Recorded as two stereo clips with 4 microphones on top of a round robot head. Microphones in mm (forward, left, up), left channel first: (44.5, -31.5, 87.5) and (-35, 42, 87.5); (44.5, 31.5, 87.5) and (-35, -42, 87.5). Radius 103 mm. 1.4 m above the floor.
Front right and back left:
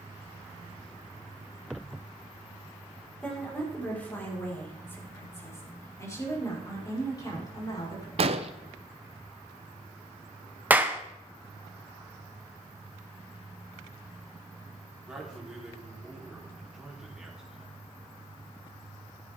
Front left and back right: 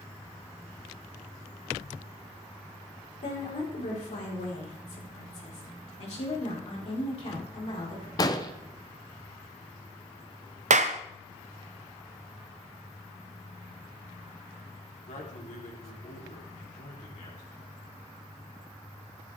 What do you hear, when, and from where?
3.2 s a woman speaking: 35° left, 5 m; by 8.1 s 10° left, 5.5 m
8.2 s an explosion: 100° left, 0.6 m
10.7 s a clap: 150° right, 0.7 m
15.1 s a man speaking: 55° left, 4 m